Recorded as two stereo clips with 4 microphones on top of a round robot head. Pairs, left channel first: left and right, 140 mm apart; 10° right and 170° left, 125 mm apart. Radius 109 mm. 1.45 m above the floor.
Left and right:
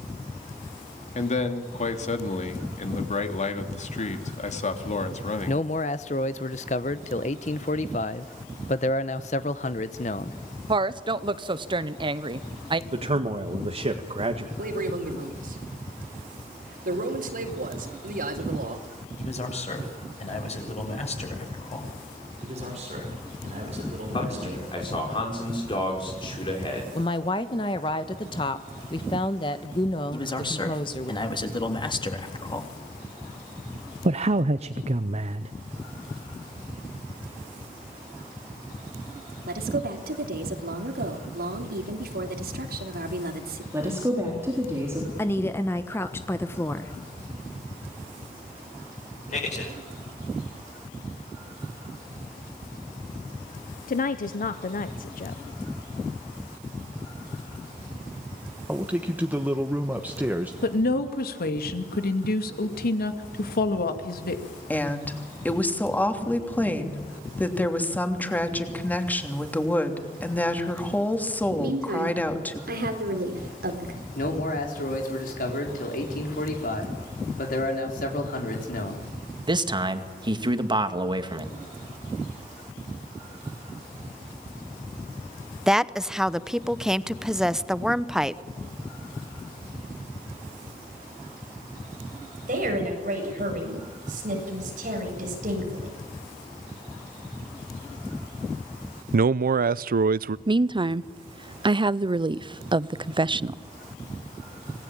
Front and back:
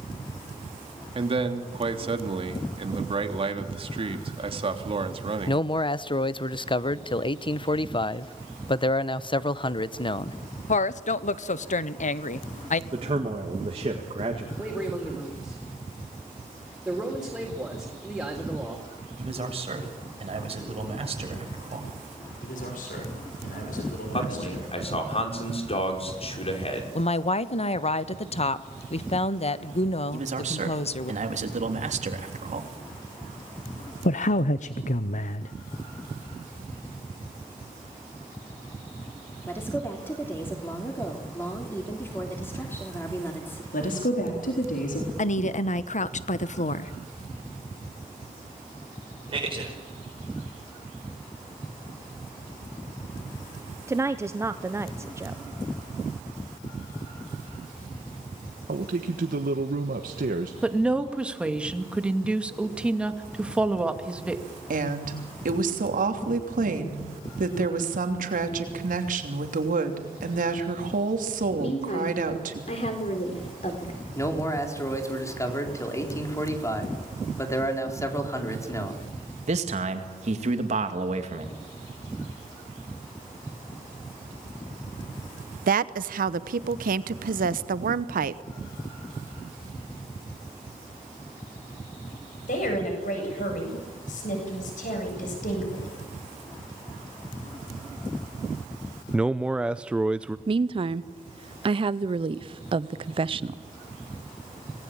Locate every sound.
1.1 s a man speaking: 125° left, 2.5 m
5.5 s a man speaking: 40° left, 0.8 m
10.7 s a woman speaking: 35° right, 0.9 m
12.9 s a man speaking: 135° right, 1.7 m
14.6 s a man speaking: 105° right, 4 m
19.2 s a man speaking: 130° left, 7 m
22.4 s a man speaking: 40° right, 5.5 m
24.1 s a man speaking: 30° left, 6 m
26.9 s a woman speaking: 25° left, 1.2 m
30.1 s a man speaking: 145° left, 3.5 m
34.0 s a man speaking: 40° right, 0.6 m
39.5 s a woman speaking: 90° right, 3 m
43.7 s a woman speaking: 15° right, 4 m
45.2 s a woman speaking: 15° left, 1.2 m
49.3 s a man speaking: 125° left, 5.5 m
53.9 s a woman speaking: 100° left, 1.0 m
58.7 s a man speaking: 170° right, 1.2 m
60.6 s a woman speaking: 90° left, 2.5 m
64.7 s a woman speaking: 170° left, 3 m
71.6 s a woman speaking: 65° right, 4 m
74.2 s a man speaking: 55° left, 4.5 m
79.5 s a man speaking: 150° right, 2 m
85.7 s a woman speaking: 175° right, 0.9 m
92.5 s a woman speaking: 50° right, 8 m
99.1 s a man speaking: 105° right, 0.6 m
100.5 s a woman speaking: 145° right, 0.7 m